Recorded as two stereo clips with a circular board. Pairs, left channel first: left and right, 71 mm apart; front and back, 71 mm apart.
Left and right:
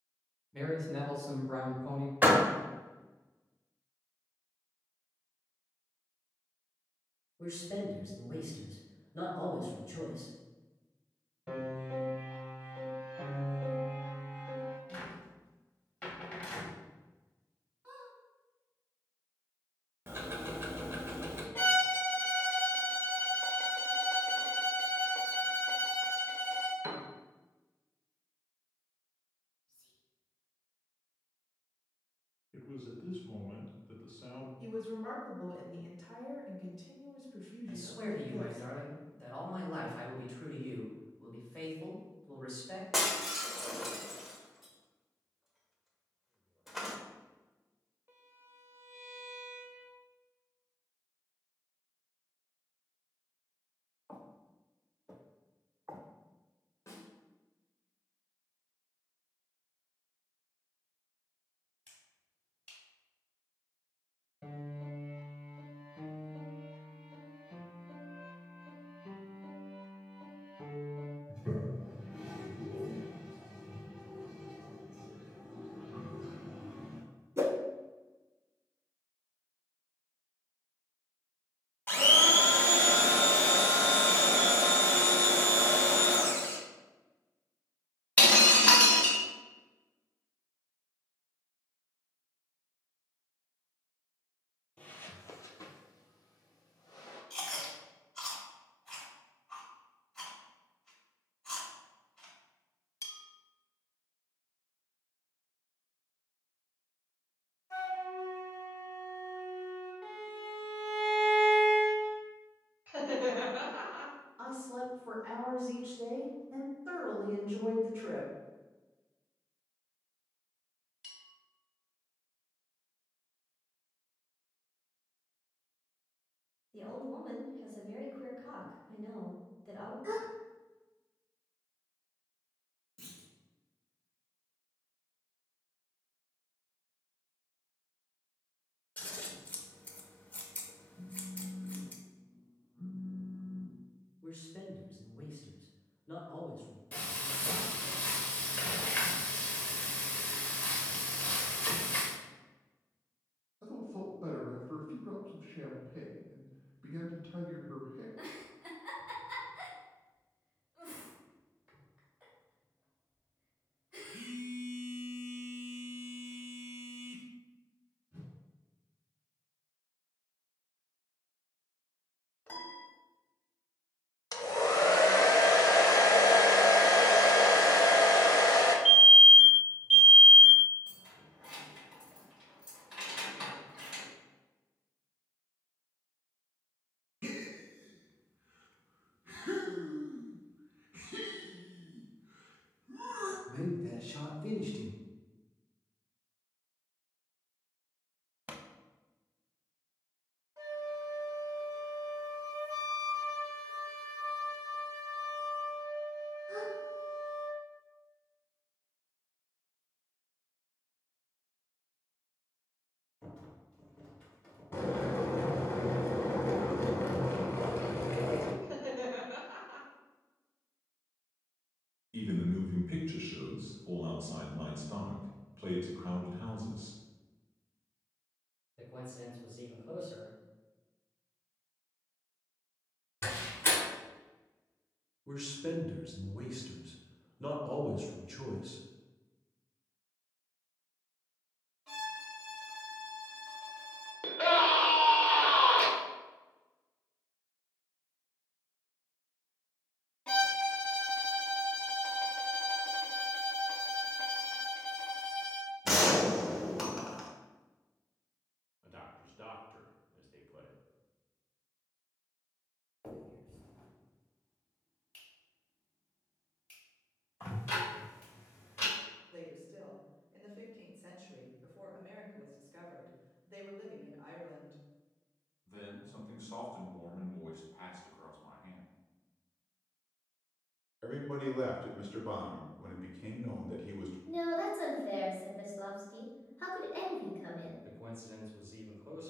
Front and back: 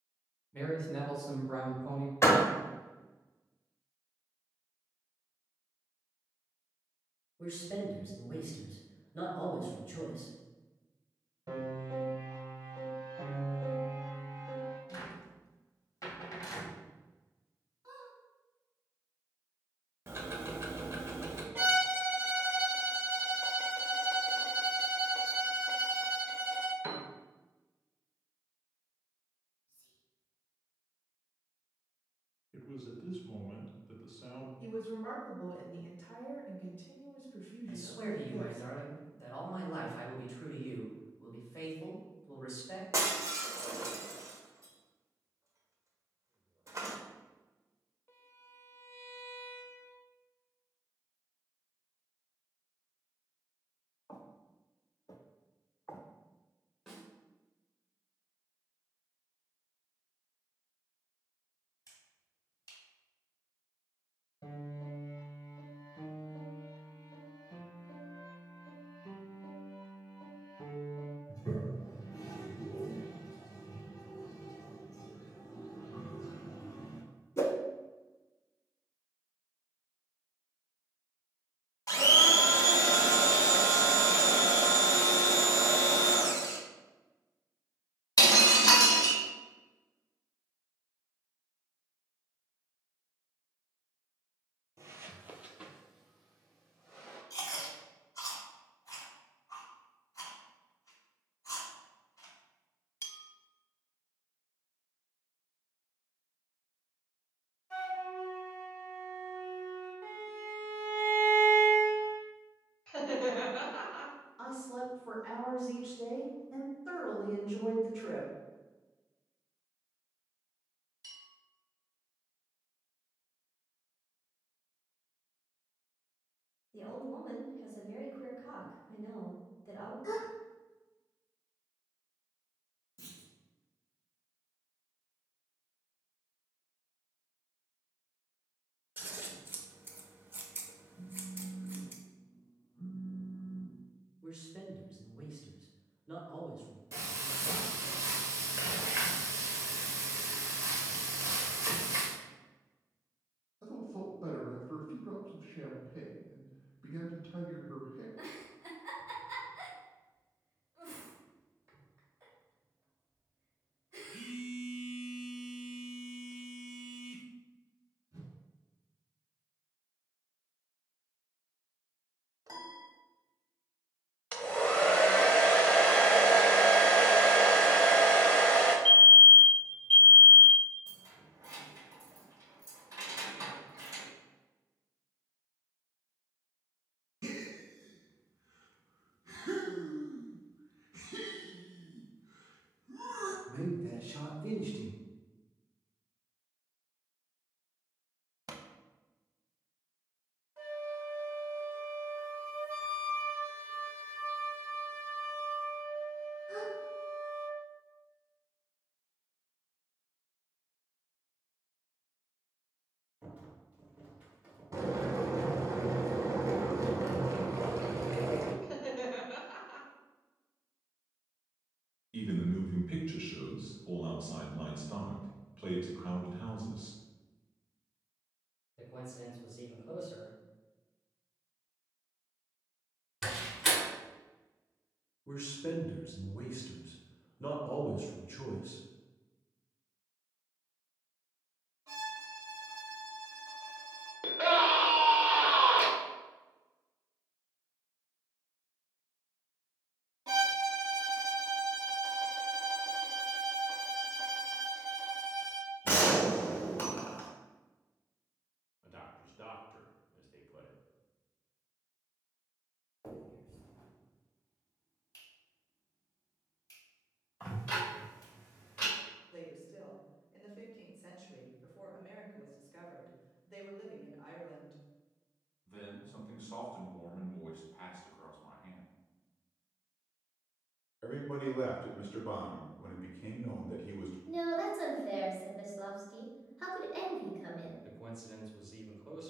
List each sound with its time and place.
0.5 s a man speaking: straight ahead, 0.9 m; by 2.1 s 155° left, 1.2 m
2.2 s a door slam: 30° right, 0.8 m
7.4 s a man speaking: 55° left, 1.9 m
11.5 s a piano: 165° right, 1.0 m
14.9 s a cupboard door: 25° left, 1.3 m
17.8 s a squeak: 150° right, 1.8 m
20.1 s ticking: 135° right, 0.5 m
21.6 s a violin: 135° left, 0.6 m
26.8 s a piano: 130° right, 0.6 m
29.7 s whispering: 25° left, 1.4 m
32.5 s a man speaking: 100° left, 0.9 m
34.6 s a woman speaking: straight ahead, 0.9 m
37.7 s a man speaking: 25° left, 2.0 m
42.9 s breaking glass: 175° right, 0.6 m
48.1 s a violin: 45° right, 0.6 m
54.1 s footsteps: 30° left, 1.0 m; by 56.1 s 55° right, 0.8 m
56.9 s a snare drum: 80° left, 1.4 m
61.9 s a finger snap: 25° left, 1.9 m
64.4 s a piano: 5° right, 1.1 m
71.3 s a toilet flushing: 5° right, 1.2 m
77.4 s a whoosh: 45° right, 0.5 m
81.9 s a blender: 35° left, 0.7 m
88.2 s breaking glass: 20° left, 1.0 m
94.8 s footsteps: 160° left, 0.6 m; by 97.2 s 75° left, 1.4 m
97.3 s chewing: 20° left, 1.8 m
103.0 s a bell: 50° left, 0.6 m
107.7 s a flute: 70° left, 1.9 m
110.0 s a violin: 170° right, 1.0 m
112.9 s laughter: 65° right, 1.6 m
114.4 s a woman speaking: 100° right, 1.3 m
121.0 s a bell: 170° right, 1.6 m
126.7 s a woman speaking: 15° left, 1.9 m
130.0 s a gasp: 30° right, 0.7 m
133.0 s a clunk: 10° left, 1.8 m
139.0 s scissors: 140° left, 0.5 m
140.9 s a phone buzzing: 20° left, 1.9 m
144.2 s a man speaking: 120° left, 1.0 m
146.9 s frying: 155° left, 0.7 m
153.6 s a man speaking: 145° right, 1.3 m
158.2 s a giggle: 150° right, 2.0 m
164.1 s a phone buzzing: 105° right, 0.5 m
168.1 s a whoosh: 145° right, 1.2 m
172.5 s a piano: 155° left, 0.7 m
174.3 s a hair dryer: 70° left, 0.6 m
178.8 s a fire alarm: 20° right, 1.7 m
180.9 s keys jangling: 165° right, 1.4 m
187.2 s a gasp: 150° right, 0.8 m
193.5 s a man speaking: 155° left, 0.9 m
198.5 s a pop: 150° right, 0.5 m
200.6 s a flute: 125° right, 1.6 m
206.5 s a gasp: 115° right, 1.9 m
213.2 s a rattle: 150° left, 1.1 m
214.7 s boiling: 145° left, 0.8 m
218.6 s laughter: 75° right, 1.1 m
222.1 s a man speaking: 115° right, 1.2 m
228.8 s a man speaking: 30° left, 1.9 m
233.2 s a door slam: 90° left, 1.1 m
235.3 s a man speaking: 5° right, 0.9 m
241.9 s a violin: 170° right, 1.8 m
244.2 s a scream: 135° left, 0.9 m
250.3 s a violin: 165° left, 0.6 m
255.8 s a gunshot: 10° right, 0.9 m
258.8 s a man speaking: 135° right, 0.9 m
263.0 s a finger snap: 20° left, 1.7 m
267.4 s ticking: 60° left, 1.9 m
269.3 s a woman speaking: 85° right, 1.4 m
275.7 s a man speaking: 60° left, 1.5 m
281.0 s a man speaking: 15° right, 1.2 m
284.3 s a woman speaking: 105° left, 1.4 m
287.8 s a man speaking: 95° right, 1.0 m